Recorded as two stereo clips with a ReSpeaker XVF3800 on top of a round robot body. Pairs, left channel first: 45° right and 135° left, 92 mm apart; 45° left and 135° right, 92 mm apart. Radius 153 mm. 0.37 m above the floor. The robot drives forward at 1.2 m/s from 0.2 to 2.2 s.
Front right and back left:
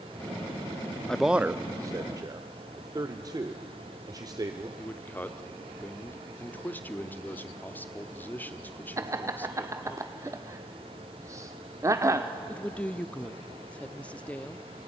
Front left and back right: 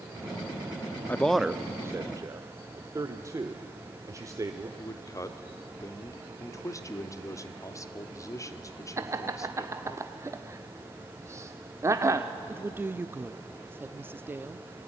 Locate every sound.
1.1 s a man speaking: 20° left, 0.8 m; by 4.7 s 175° left, 1.3 m
4.8 s a man speaking: 15° left, 1.7 m
9.0 s laughter: straight behind, 1.0 m
12.5 s a woman speaking: 105° right, 0.8 m